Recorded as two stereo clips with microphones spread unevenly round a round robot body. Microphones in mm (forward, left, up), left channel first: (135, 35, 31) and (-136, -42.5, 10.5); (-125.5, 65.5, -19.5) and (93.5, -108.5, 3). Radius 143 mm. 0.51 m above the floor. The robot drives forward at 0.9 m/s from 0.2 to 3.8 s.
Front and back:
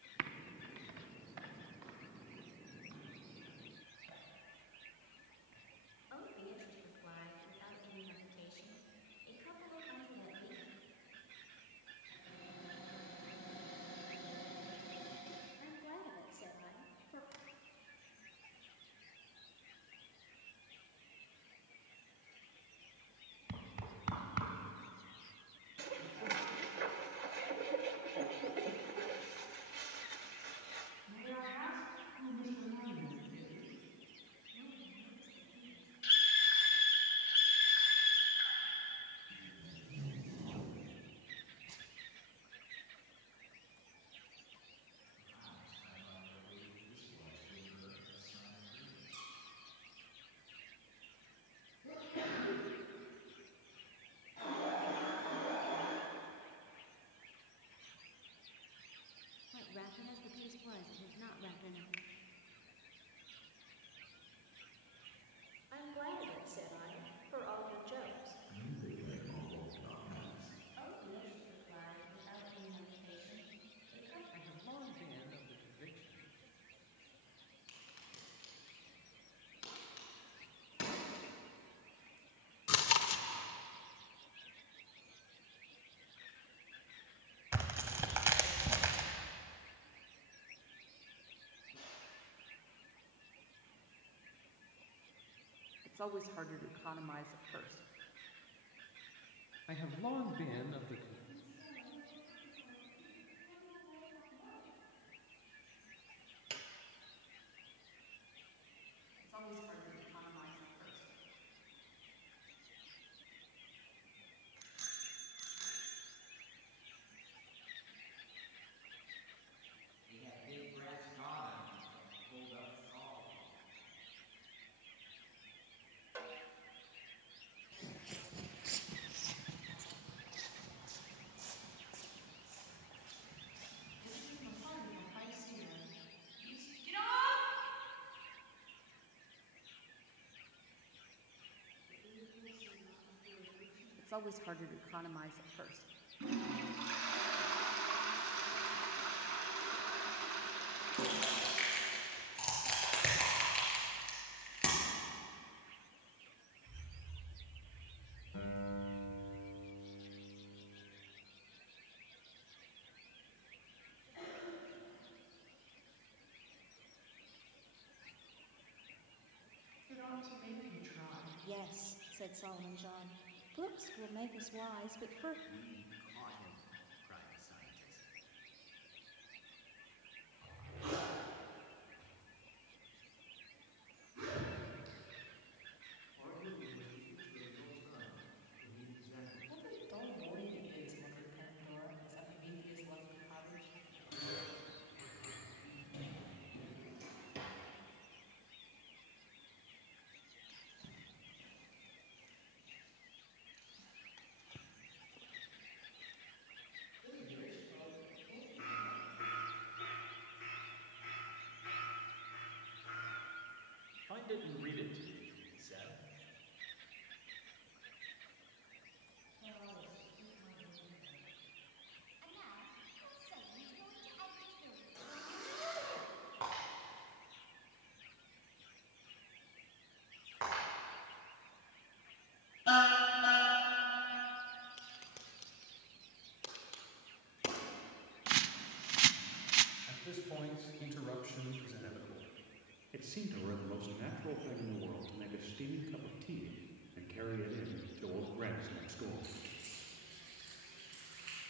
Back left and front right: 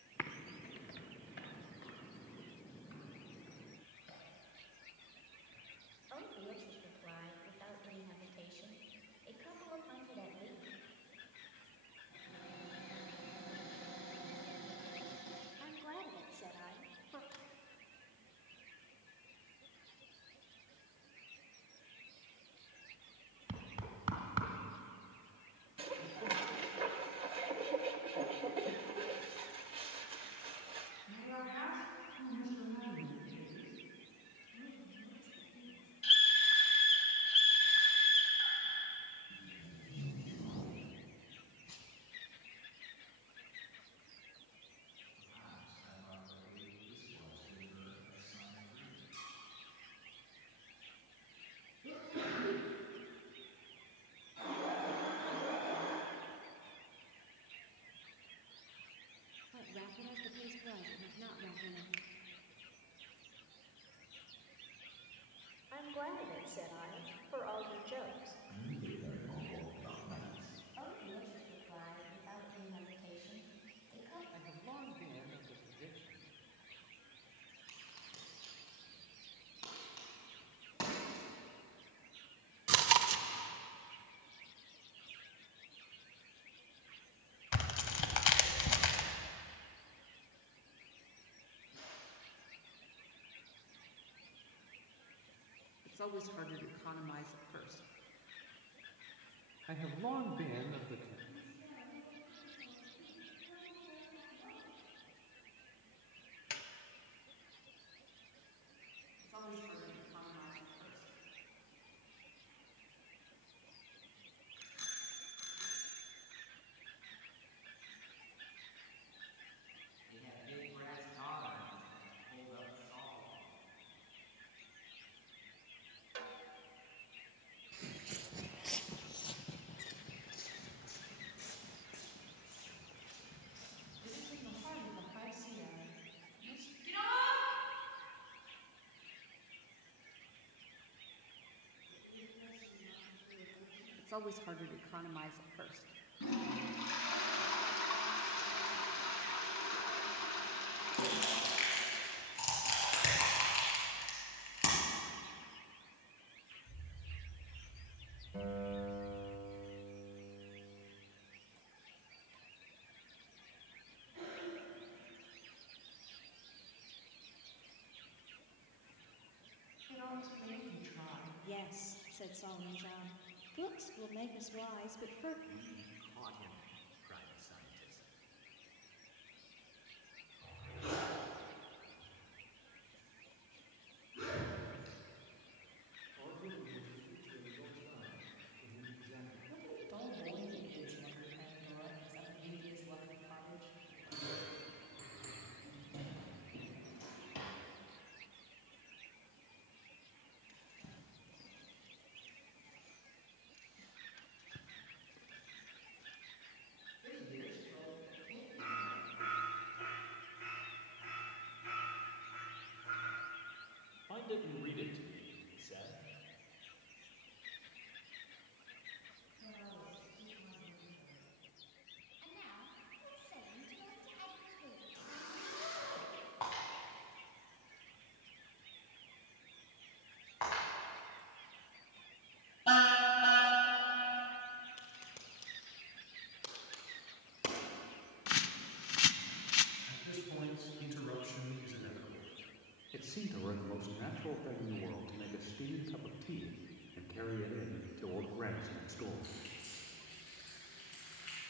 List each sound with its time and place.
0.2 s typing on a keyboard: 140° right, 0.6 m; by 5.6 s 175° right, 3.5 m
6.1 s a woman speaking: 55° left, 1.9 m
12.1 s a cupboard door: 80° left, 6.5 m
15.6 s a woman speaking: 60° left, 1.4 m
17.3 s tapping: 155° left, 1.5 m
23.5 s knocking: 110° right, 1.7 m
25.8 s dishes clattering: 110° right, 1.1 m
31.1 s a woman speaking: 175° left, 4.5 m
34.5 s a woman speaking: 160° right, 3.5 m
36.0 s a scream: 70° left, 2.5 m
39.3 s tape being pulled: 175° left, 1.5 m
45.2 s a man speaking: 60° left, 6 m
49.1 s a squeak: 170° right, 5.5 m
51.8 s a sneeze: 15° left, 5.5 m
54.4 s an alarm: 80° left, 6 m
59.5 s a woman speaking: straight ahead, 0.9 m
61.9 s a finger snap: 70° right, 0.7 m
65.7 s a woman speaking: 125° right, 2 m
68.5 s a man speaking: 60° left, 2 m
70.8 s a woman speaking: 135° right, 2.5 m
74.3 s a man speaking: 20° left, 1.1 m
77.7 s a crack: 65° left, 3 m
82.7 s chewing: 20° right, 0.8 m
87.5 s tearing paper: 115° left, 0.9 m
91.7 s a crack: 90° left, 4 m
95.8 s a woman speaking: 120° left, 0.8 m
99.7 s a man speaking: 5° left, 0.7 m
101.3 s a woman speaking: 85° left, 4 m
106.5 s a squeak: 125° left, 0.9 m
109.2 s a woman speaking: 30° left, 4 m
114.6 s a bicycle bell: 135° right, 3 m
120.1 s a man speaking: 125° left, 4 m
126.2 s a snare drum: 85° right, 1.2 m
127.7 s footsteps: 40° right, 0.6 m; by 135.0 s 170° right, 3.5 m
134.0 s a woman speaking: 40° left, 2.5 m
136.8 s a shout: 170° right, 5.5 m
141.9 s a woman speaking: 135° left, 5.5 m
144.0 s a woman speaking: 115° right, 0.6 m
146.2 s a toilet flushing: 155° left, 2 m
150.9 s crushing: 100° left, 3 m
156.7 s an explosion: 170° left, 6.5 m
158.3 s a guitar: 45° left, 2 m
164.1 s a cough: 30° left, 5 m
169.9 s a woman speaking: 145° left, 3.5 m
171.4 s a woman speaking: 155° left, 0.7 m
175.4 s a man speaking: 5° right, 1.3 m
180.4 s a zipper: 155° right, 6.5 m
186.2 s a man speaking: 25° left, 2 m
189.5 s a woman speaking: 25° left, 2.5 m
193.9 s a bell: 40° left, 5.5 m
196.7 s a drawer: 140° left, 3 m
200.5 s a drawer: 170° right, 3 m
204.2 s a drawer: 100° left, 0.7 m
207.0 s a man speaking: 20° left, 2.5 m
208.6 s hammering: 70° left, 6.5 m
214.1 s a man speaking: 165° right, 1.7 m
219.4 s a woman speaking: straight behind, 3 m
222.2 s a woman speaking: 160° right, 2.5 m
224.9 s a zipper: 105° left, 1.9 m
226.4 s breaking glass: 145° left, 5 m
232.7 s a car horn: 70° left, 6.5 m
234.8 s a crack: 80° left, 1.4 m
238.3 s a bird: 175° right, 0.5 m
239.9 s a man speaking: 100° left, 2.5 m
242.9 s a man speaking: 155° right, 1.5 m
249.2 s keys jangling: 175° left, 5 m